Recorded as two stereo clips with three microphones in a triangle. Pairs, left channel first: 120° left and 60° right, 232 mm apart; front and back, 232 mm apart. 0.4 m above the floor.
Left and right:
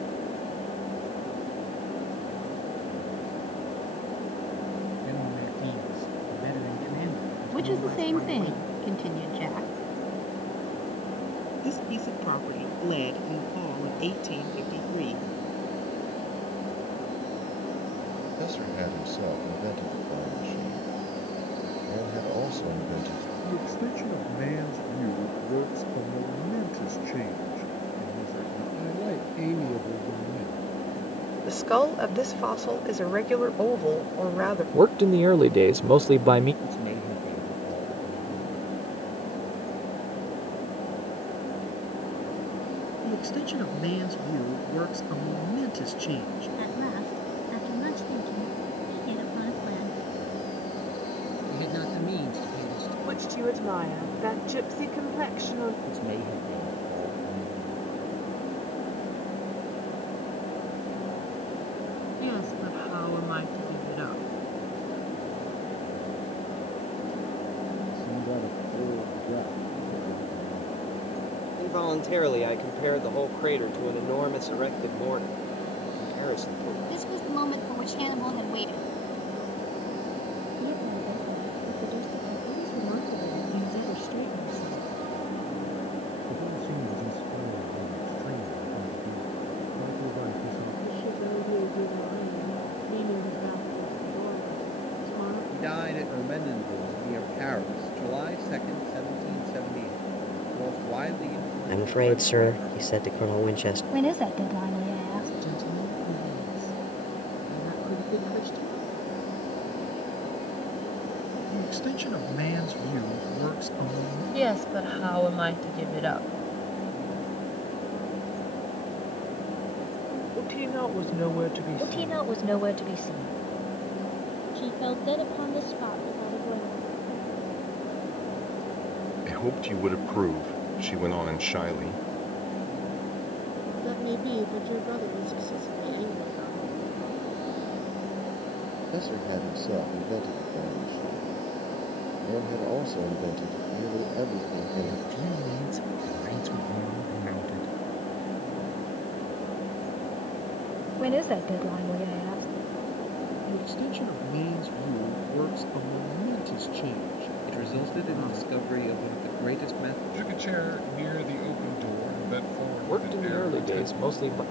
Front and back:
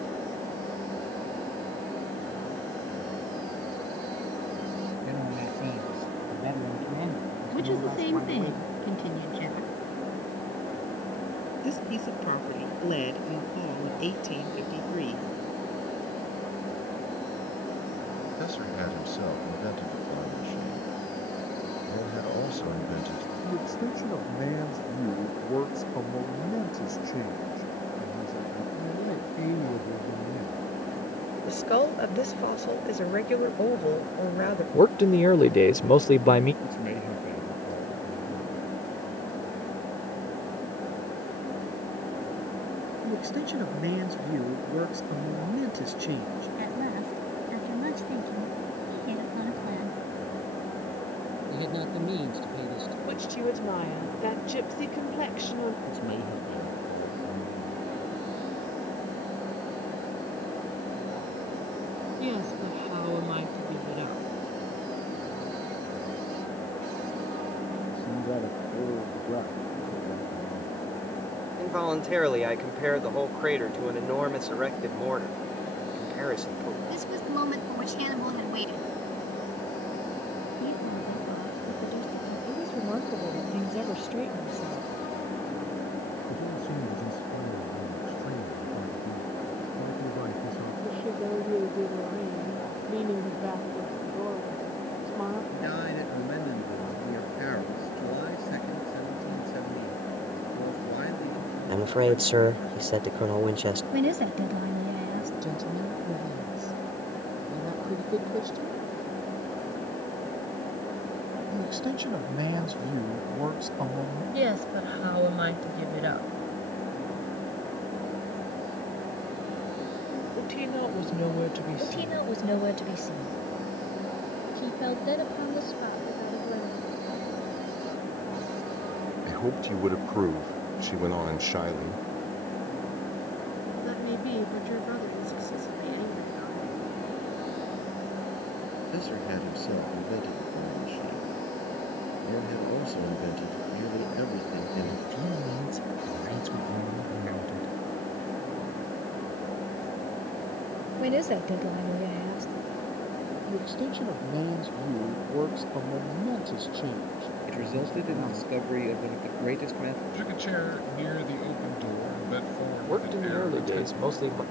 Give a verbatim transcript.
Which is the same thing, continued Jack. This piece of property bled in the fall of eighteen fifty-three. Professor had himself invented the flying machine, and had also invented the extension of man's view works a momentous change in his highly amiable domain. The skull of this fossil is a regular oval, or rather worked in the early days mostly by me. It's made him The extension of man's view works a momentous change. At last, after much thinking, he hit upon a plan. We had not the means to pay this. Which do you admire? That gypsy complexion or... It may have been. Yes, but how am I to give it up? You got a cold breath. Involuntarily, I compared the whole crater to an enormous erected mortar. Comparison proof. This was the moment for which Hannibal had waited. He had not been thought that the Josephine, it is remarkable that things ever straighten themselves. The whole scene was inspired by an extreme heartbeat. Dorothy Wright, he saw the Chevalier de Lorraine leaning his back against the doorway, smiling. He died at Ormendenbourg, near Paris, July second, seventeen seventy-eight. Most widely I'm afraid, sir, he said to Colonel Winchester. When is that deadline, may I ask? Gentlemen, relax. You're not pretty good Christian? The extension of man's view works a moment. Yes, but how am I to give it up? Bettina was nowhere to be seen. Bettina was nowhere to be seen. She fell dead upon the spot without a groan. I hoped you would approve, she went on shyly. That may be, but your brother is excessively angry about it. Professor had himself invented the flying machine, and had also invented nearly everything in it. A few minutes, the lights would be on and mounted. When is that deadline, may I ask? The extension of man's view works a momentous change. It resulted in the discovery of one of the greatest methods. Took a chair near the open door and bent forward. Worked in the early days, mostly by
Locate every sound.
5.0 s a man speaking: 145° left; by 8.5 s 100° left
7.5 s a woman speaking: 35° left
11.6 s a woman speaking: 55° left
18.4 s a man speaking: 15° right
23.4 s a man speaking: 75° left
28.7 s a man speaking: 35° left
31.5 s a woman speaking: 30° left
34.7 s a man speaking: 15° right
36.6 s a man speaking: 55° left
43.0 s a man speaking: 135° left
46.6 s a woman speaking: 135° left
51.5 s a man speaking: 110° left
53.1 s a woman speaking: 10° left
55.9 s a man speaking: 5° right
62.2 s a woman speaking: 120° left
67.8 s a man speaking: 70° left
71.6 s a man speaking: 100° left
76.9 s a woman speaking: 175° right
80.6 s a woman speaking: 10° right
82.5 s a woman speaking: 90° left
86.3 s a man speaking: 20° right
90.8 s a woman speaking: 95° left
95.5 s a man speaking: 25° left
101.7 s a man speaking: 135° left
103.9 s a woman speaking: 145° right
105.4 s a woman speaking: 105° left
111.5 s a man speaking: 110° left
114.3 s a woman speaking: 150° right
120.4 s a woman speaking: 40° left
121.8 s a woman speaking: 35° left
124.5 s a woman speaking: 55° left
129.3 s a man speaking: 140° right
133.8 s a woman speaking: 10° left
138.9 s a man speaking: 10° left
144.8 s a man speaking: 150° left
151.0 s a woman speaking: 140° right
153.4 s a man speaking: 110° left
157.5 s a man speaking: 125° left
160.1 s a man speaking: 25° right
162.9 s a man speaking: 150° left